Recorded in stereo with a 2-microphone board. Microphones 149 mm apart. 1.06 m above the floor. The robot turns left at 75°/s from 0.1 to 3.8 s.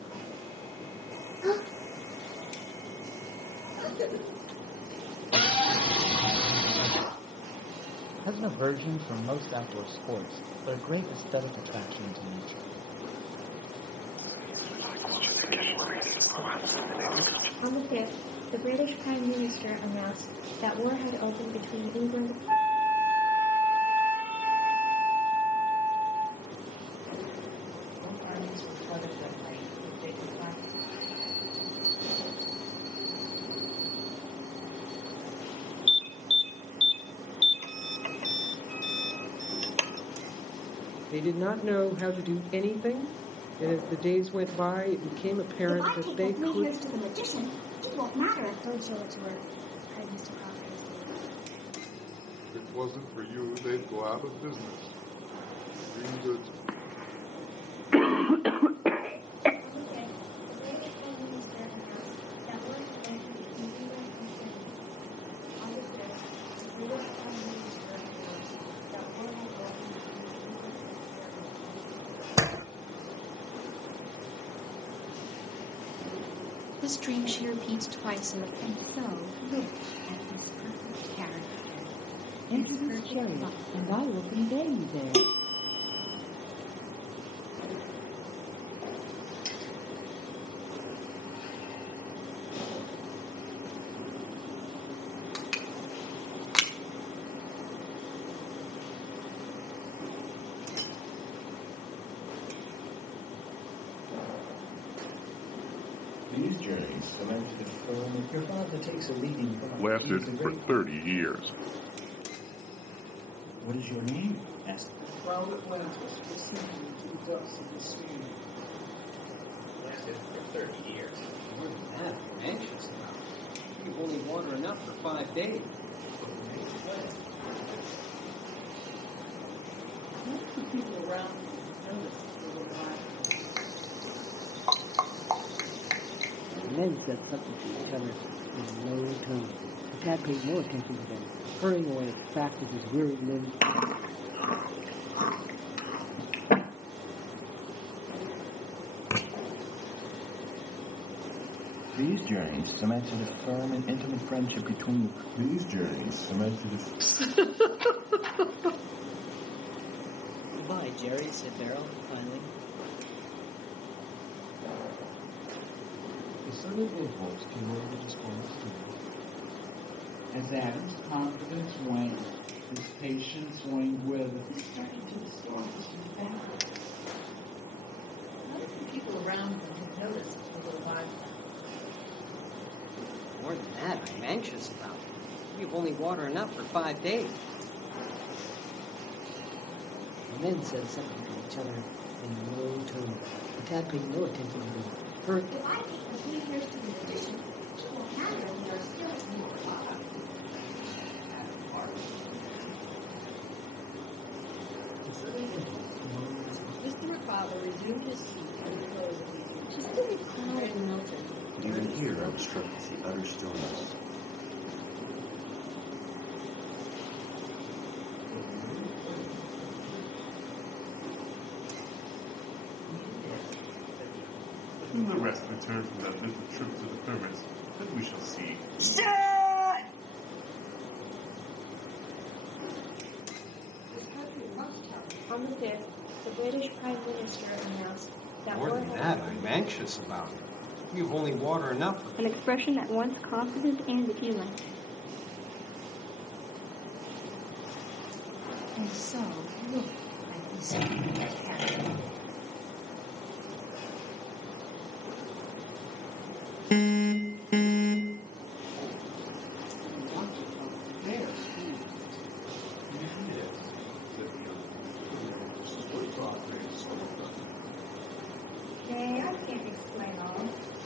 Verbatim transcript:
Has an aversion for most outdoor sports, but a great aesthetic attraction to nature. On the fifth, the British Prime Minister announced that war had opened between England They did not know how to do anything, and as the days went by, it became apparent that they could... If I take the to the magician, it won't matter if those swords work, cried Mister Hopkins. If it wasn't for you, they'd go out of business. Green goods. This dream she repeats twice in the and so look at this perfect character. Enter this chariot, and I will convey you there. These journeys cement the film if your father takes a leading part. Lasted for thirty years. What is your name? Asked. Robert Lantis, receiving the two ducks in the stream. Lasted for thirty years. More than that, I'm anxious about it. You only water enough for five days. But we made a plan. Most of the people around noticed the little light. The men said something to each other in a low tone. The cat paid no attention to them, hurrying away as fast as his weary limbs. These journeys cemented a firm and intimate friendship between the... These journeys cemented a... Goodbye, Jerry, said Beryl, finally. The certain impulse came over the squire's spirit. As Adam's confidence waned, his patience waned with it. He started to restore his battle. None of the people around him had noticed the little vibe. More than that, I'm anxious about it. We have only water enough for five days. The men said something to each other in a low tone. The cat paid no attention to them. For if I take the three years to the magician, it won't matter if we are still more caught up. Mister McFarlane resumed his seat at the close of the evening. Just to recall of Milton. But even here I was struck with the utter stillness. When the rest return from that little trip to the pyramids, then we shall see. Sir! On the fifth, the British Prime Minister announced that more than that, I'm anxious about it. You've only water enough. An expression at once confident and appealing. And so, look at this character. Nay, I can't explain all.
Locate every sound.
1.4 s a gasp: 10° right (ahead or behind), 3 m; by 1.7 s 10° left (ahead or behind), 3 m
3.8 s a cough: 85° left, 2.5 m
5.3 s a scream: 40° left (ahead or behind), 3.5 m
8.2 s a man speaking: 35° right (ahead or behind), 0.6 m
14.2 s whispering: 10° left (ahead or behind), 0.6 m
17.6 s a woman speaking: 65° left (ahead or behind), 1.5 m
22.5 s a flute: 10° right (ahead or behind), 0.6 m
28.0 s a woman speaking: 70° left (ahead or behind), 5 m
30.6 s a bell: 45° left (ahead or behind), 4.5 m
35.9 s an alarm: 50° right (ahead or behind), 0.6 m
41.1 s a woman speaking: 5° left (ahead or behind), 0.9 m
45.7 s a woman speaking: 20° right (ahead or behind), 2.5 m
48.6 s a woman speaking: 25° right (ahead or behind), 1.7 m
52.4 s a man speaking: 5° right (ahead or behind), 1.0 m
56.7 s a cough: 5° right (ahead or behind), 0.6 m
59.6 s a woman speaking: 80° left, 4 m
65.6 s a woman speaking: 30° left (ahead or behind), 3 m
72.4 s a door slam: 20° right (ahead or behind), 0.6 m
76.8 s a woman speaking: 5° left (ahead or behind), 1.0 m
78.6 s a woman speaking: 10° left (ahead or behind), 1.5 m
82.5 s a woman speaking: 35° left (ahead or behind), 0.8 m
85.1 s a bell: 55° left (ahead or behind), 1.7 m
89.5 s a dropped coin: 75° left (ahead or behind), 5 m
95.3 s crushing: centre (ahead or behind), 1.8 m
100.8 s cutlery clinking: 15° right (ahead or behind), 1.3 m
106.3 s a man speaking: 75° left (ahead or behind), 4 m
108.3 s a man speaking: 70° left (ahead or behind), 2.5 m
109.8 s a man speaking: 10° left (ahead or behind), 0.6 m
113.6 s a man speaking: 65° left (ahead or behind), 1.3 m
115.0 s a woman speaking: 60° left (ahead or behind), 5.5 m
119.8 s a man speaking: 70° left (ahead or behind), 5 m
121.5 s a man speaking: 35° left (ahead or behind), 2.5 m
126.2 s a man speaking: 50° left (ahead or behind), 6.5 m
130.2 s a woman speaking: 55° left (ahead or behind), 6 m
133.2 s dripping: 25° right (ahead or behind), 0.6 m
136.6 s a man speaking: 10° right (ahead or behind), 0.5 m
143.6 s chewing: 70° left (ahead or behind), 0.9 m
149.1 s writing: 20° left (ahead or behind), 1.3 m
151.9 s a man speaking: 10° left (ahead or behind), 1.3 m
155.3 s a man speaking: 20° right (ahead or behind), 1.7 m
157.0 s a giggle: 5° right (ahead or behind), 0.9 m
160.6 s a man speaking: 50° left (ahead or behind), 0.7 m
166.4 s a man speaking: 30° right (ahead or behind), 1.4 m
170.3 s a woman speaking: 60° left (ahead or behind), 5 m
174.5 s a woman speaking: 80° left, 3.5 m
176.6 s a dropped coin: 5° right (ahead or behind), 0.6 m
178.5 s a woman speaking: 75° left (ahead or behind), 3.5 m
183.4 s a man speaking: 5° right (ahead or behind), 1.1 m
190.3 s a man speaking: centre (ahead or behind), 1.8 m
195.5 s a woman speaking: 55° left (ahead or behind), 5.5 m
199.3 s a woman speaking: 80° left, 4.5 m
205.1 s a man speaking: 20° right (ahead or behind), 2.5 m
206.8 s a woman speaking: 60° left (ahead or behind), 1.3 m
209.7 s a woman speaking: 35° left (ahead or behind), 1.0 m
211.6 s a man speaking: 25° right (ahead or behind), 2 m
218.3 s a man speaking: 45° left (ahead or behind), 6.5 m
222.9 s a man speaking: 75° left (ahead or behind), 5.5 m
224.9 s a man speaking: 20° right (ahead or behind), 1.8 m
228.8 s a shout: 20° left (ahead or behind), 0.9 m
233.9 s a woman speaking: 45° left (ahead or behind), 6.5 m
235.3 s a woman speaking: 40° left (ahead or behind), 2.5 m
238.5 s a man speaking: centre (ahead or behind), 1.2 m
242.2 s a woman speaking: 10° left (ahead or behind), 0.6 m
248.8 s a woman speaking: 25° right (ahead or behind), 1.7 m
250.7 s dripping: 50° left (ahead or behind), 6.5 m
256.7 s an alarm: 65° left (ahead or behind), 0.7 m
259.8 s a woman speaking: 55° left (ahead or behind), 5.5 m
262.9 s a man speaking: 70° left (ahead or behind), 3.5 m
265.6 s a man speaking: 35° left (ahead or behind), 4 m
268.8 s a woman speaking: 80° left, 4 m